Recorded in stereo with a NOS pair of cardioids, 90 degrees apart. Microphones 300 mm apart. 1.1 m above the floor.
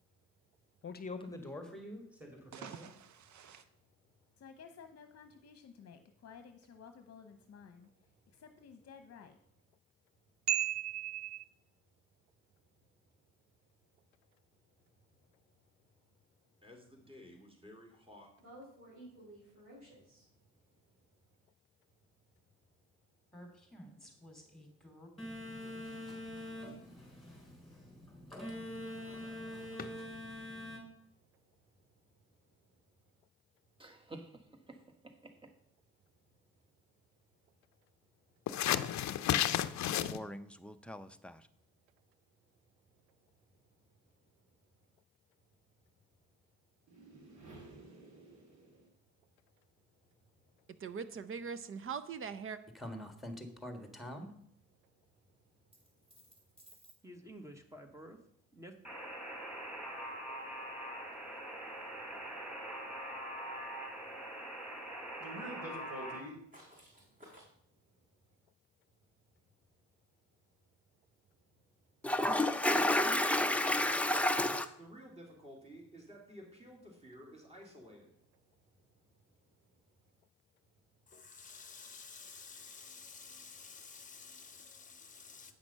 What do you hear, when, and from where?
0.8 s a man speaking: 45° left, 0.8 m; by 3.0 s 10° right, 4 m
2.5 s a splash: 65° right, 0.8 m
4.4 s a woman speaking: 55° left, 0.9 m
10.5 s a chime: 65° right, 0.7 m
16.6 s a man speaking: 15° right, 2.5 m
18.4 s a woman speaking: 65° right, 6 m
23.3 s a woman speaking: straight ahead, 3 m
25.2 s a phone buzzing: straight ahead, 4 m
29.8 s a drawer: 30° left, 0.7 m
33.8 s laughter: 15° right, 1.4 m
38.5 s scissors: 65° left, 0.6 m
40.1 s a man speaking: 5° left, 0.5 m
46.9 s a whoosh: 65° right, 2.5 m
50.7 s a woman speaking: 40° right, 0.7 m
52.7 s a man speaking: straight ahead, 1.7 m
55.7 s a dropped coin: 20° right, 3 m
57.0 s a man speaking: 10° right, 1.2 m
58.9 s a buzzer: straight ahead, 4 m
65.2 s a man speaking: 50° right, 4 m
66.5 s footsteps: 25° right, 4.5 m
72.0 s a toilet flushing: 5° left, 0.6 m
74.8 s a man speaking: 20° right, 3 m
81.1 s a running tap: 25° left, 0.9 m